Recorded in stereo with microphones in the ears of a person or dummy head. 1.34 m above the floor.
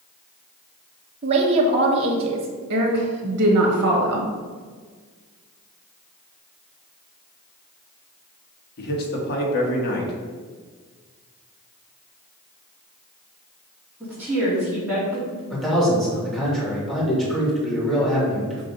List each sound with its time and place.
1.2 s a woman speaking: 30° right (ahead or behind), 1.0 m
2.7 s a woman speaking: 55° right (ahead or behind), 1.4 m
8.8 s a man speaking: 55° left (ahead or behind), 1.6 m
14.0 s a woman speaking: 5° left (ahead or behind), 2.5 m
15.5 s a man speaking: centre (ahead or behind), 3 m